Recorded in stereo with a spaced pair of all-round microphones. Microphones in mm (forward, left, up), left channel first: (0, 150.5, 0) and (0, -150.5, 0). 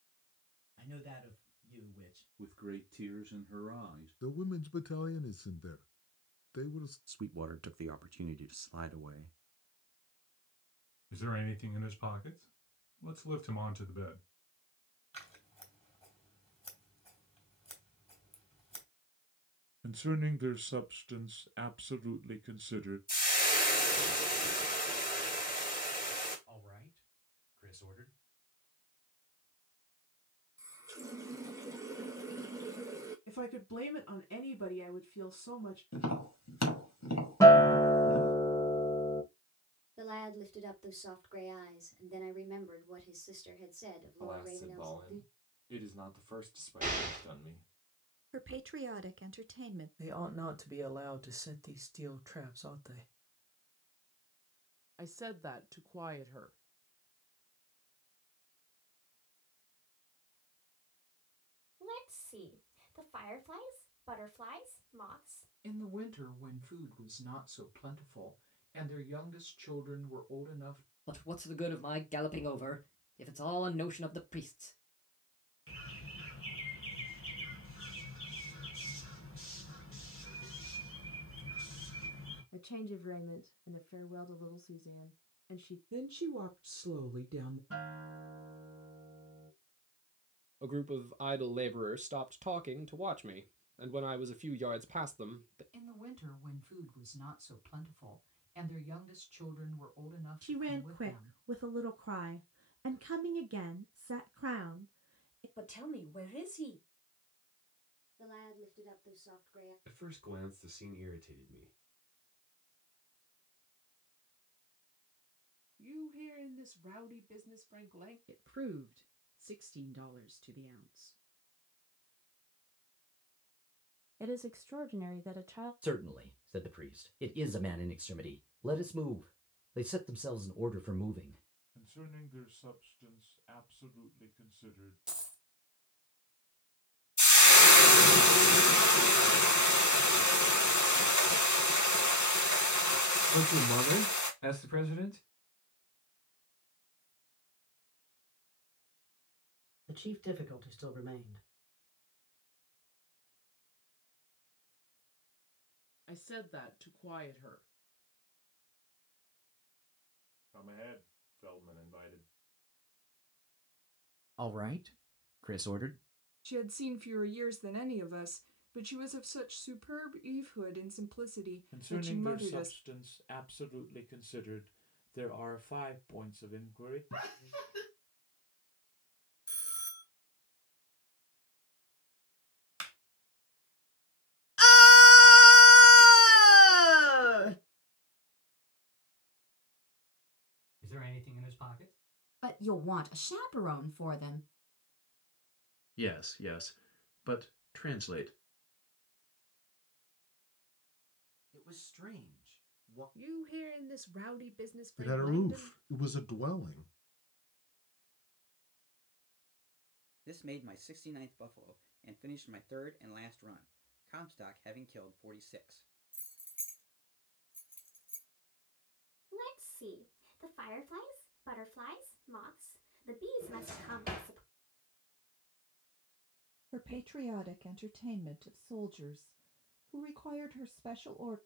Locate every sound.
0.8 s a man speaking: 35° right (ahead or behind), 3 m
2.4 s a man speaking: 40° right (ahead or behind), 1.0 m
4.2 s a man speaking: 55° left (ahead or behind), 0.6 m
7.1 s a man speaking: 60° right (ahead or behind), 0.5 m
11.1 s a man speaking: 65° left (ahead or behind), 1.5 m
15.1 s scissors: 20° left (ahead or behind), 2 m
19.8 s a man speaking: 40° right (ahead or behind), 0.8 m
23.1 s frying: 30° left (ahead or behind), 1.6 m
26.5 s a man speaking: 30° right (ahead or behind), 3 m
30.6 s a running tap: 10° right (ahead or behind), 0.8 m
33.3 s a woman speaking: 60° left (ahead or behind), 1.3 m
35.9 s tapping: 60° left (ahead or behind), 1.4 m
37.4 s a guitar: 10° left (ahead or behind), 1.0 m
40.0 s a woman speaking: 20° right (ahead or behind), 3 m
44.2 s a man speaking: 15° right (ahead or behind), 2.5 m
46.8 s an explosion: 25° right (ahead or behind), 3 m
48.3 s a woman speaking: 45° right (ahead or behind), 0.7 m
50.0 s a man speaking: 10° right (ahead or behind), 0.9 m
55.0 s a woman speaking: 10° right (ahead or behind), 0.6 m
61.8 s a woman speaking: 20° right (ahead or behind), 3 m
65.6 s a woman speaking: 40° right (ahead or behind), 2 m
71.1 s a man speaking: 25° left (ahead or behind), 1.2 m
75.7 s a bird: 45° left (ahead or behind), 1.4 m
82.5 s a woman speaking: 65° left (ahead or behind), 0.9 m
85.9 s a woman speaking: 50° right (ahead or behind), 1.0 m
87.7 s a guitar: 50° right (ahead or behind), 3 m
90.6 s a man speaking: 25° right (ahead or behind), 0.8 m
95.7 s a woman speaking: 20° right (ahead or behind), 3.5 m
100.4 s a woman speaking: 55° right (ahead or behind), 0.7 m
105.6 s a woman speaking: 25° left (ahead or behind), 1.8 m
108.2 s a woman speaking: 40° right (ahead or behind), 2.5 m
109.8 s a man speaking: 35° right (ahead or behind), 3 m
115.8 s a woman speaking: 25° right (ahead or behind), 1.9 m
118.3 s a woman speaking: 45° right (ahead or behind), 0.6 m
124.2 s a woman speaking: 10° right (ahead or behind), 0.7 m
125.8 s a man speaking: 5° right (ahead or behind), 0.9 m
131.8 s a man speaking: 5° right (ahead or behind), 2.5 m
135.1 s a dropped coin: 5° right (ahead or behind), 1.0 m
137.2 s frying: 70° left (ahead or behind), 0.9 m
143.3 s a man speaking: 75° left (ahead or behind), 1.8 m
149.9 s a man speaking: 45° right (ahead or behind), 3 m
156.1 s a woman speaking: 40° left (ahead or behind), 1.3 m
160.5 s a man speaking: 15° right (ahead or behind), 2.5 m
164.4 s a man speaking: 15° right (ahead or behind), 0.7 m
166.4 s a woman speaking: 60° right (ahead or behind), 1.0 m
171.7 s a man speaking: 30° left (ahead or behind), 1.4 m
177.1 s laughter: 65° left (ahead or behind), 1.6 m
179.5 s a bell: 35° left (ahead or behind), 1.0 m
182.8 s a clap: 50° right (ahead or behind), 1.5 m
184.6 s a scream: 50° left (ahead or behind), 0.8 m
190.8 s a man speaking: 15° right (ahead or behind), 3.5 m
192.4 s a woman speaking: 60° left (ahead or behind), 0.8 m
196.0 s a man speaking: 55° left (ahead or behind), 1.1 m
201.5 s a man speaking: 45° right (ahead or behind), 2.5 m
203.2 s a woman speaking: 45° right (ahead or behind), 0.8 m
205.0 s a man speaking: 50° left (ahead or behind), 0.7 m
210.3 s a man speaking: 35° right (ahead or behind), 1.0 m
216.1 s keys jangling: 5° left (ahead or behind), 0.9 m
219.3 s a woman speaking: 40° right (ahead or behind), 2.5 m
223.4 s a drawer: 30° right (ahead or behind), 3 m
226.7 s a woman speaking: 20° right (ahead or behind), 0.8 m